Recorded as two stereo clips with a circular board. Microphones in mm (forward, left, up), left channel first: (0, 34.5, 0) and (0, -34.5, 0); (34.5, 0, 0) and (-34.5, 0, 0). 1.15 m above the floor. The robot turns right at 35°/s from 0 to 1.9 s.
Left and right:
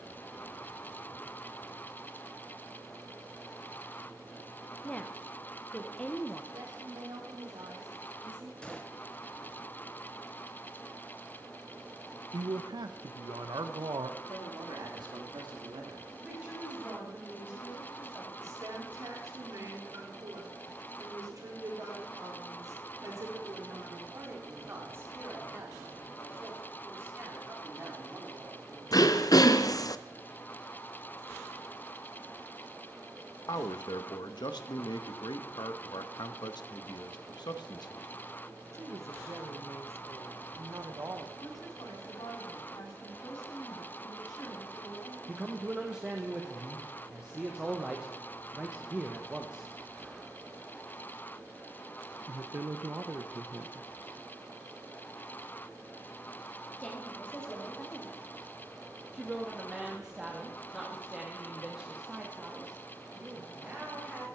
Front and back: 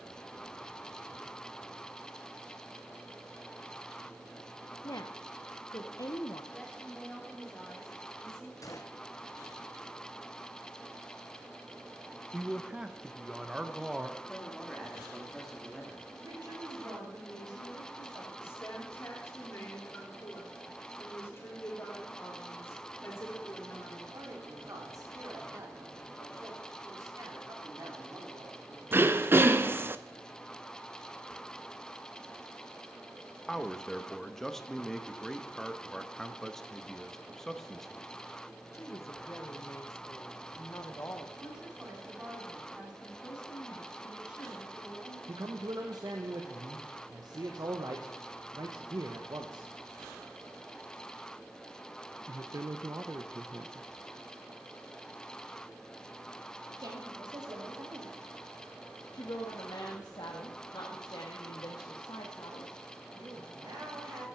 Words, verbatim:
Now, could anyone let him may open his eyes and see clearly? We will have to be on our guard. Tell water acts from touching the weather. Victor is wrong when he intended herself to stamp tax remained uncollected and was treated by the colonies as if it were money. According to thoughts, here are Dutch or children who scamper up and down the motorway. Ours, therefore, justly make a great part of our complex ideas of substance making. She was a very nice girl, not at all. Once or twice the Guardian passed him close enough to make sure that they were all. You come to an understanding with him and see it's all right, right here at once. You have been a daughter to him. Daniel was his little fellow. He rode on a man's saddle, notwithstanding the invention of side saddles. You have had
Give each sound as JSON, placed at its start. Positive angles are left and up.
{"t": 4.8, "sound": "a woman speaking", "azimuth_deg": 20, "distance_m": 1.1}
{"t": 6.5, "sound": "a woman speaking", "azimuth_deg": -80, "distance_m": 3.5}
{"t": 8.6, "sound": "a gunshot", "azimuth_deg": 20, "distance_m": 0.9}
{"t": 12.3, "sound": "a man speaking", "azimuth_deg": -100, "distance_m": 0.7}
{"t": 14.2, "sound": "a man speaking", "azimuth_deg": -95, "distance_m": 2.0}
{"t": 16.1, "sound": "a woman speaking", "azimuth_deg": -165, "distance_m": 6.0}
{"t": 18.4, "sound": "a woman speaking", "azimuth_deg": -55, "distance_m": 3.5}
{"t": 24.1, "sound": "a man speaking", "azimuth_deg": -145, "distance_m": 3.5}
{"t": 28.9, "sound": "throat clearing", "azimuth_deg": 120, "distance_m": 0.5}
{"t": 33.5, "sound": "a man speaking", "azimuth_deg": 85, "distance_m": 1.0}
{"t": 38.7, "sound": "a woman speaking", "azimuth_deg": -45, "distance_m": 1.3}
{"t": 41.4, "sound": "a woman speaking", "azimuth_deg": 100, "distance_m": 8.0}
{"t": 45.3, "sound": "a man speaking", "azimuth_deg": -165, "distance_m": 1.0}
{"t": 52.3, "sound": "a woman speaking", "azimuth_deg": -145, "distance_m": 0.7}
{"t": 56.8, "sound": "a woman speaking", "azimuth_deg": 165, "distance_m": 3.0}
{"t": 59.1, "sound": "a woman speaking", "azimuth_deg": -5, "distance_m": 1.3}
{"t": 63.1, "sound": "a woman speaking", "azimuth_deg": -160, "distance_m": 5.5}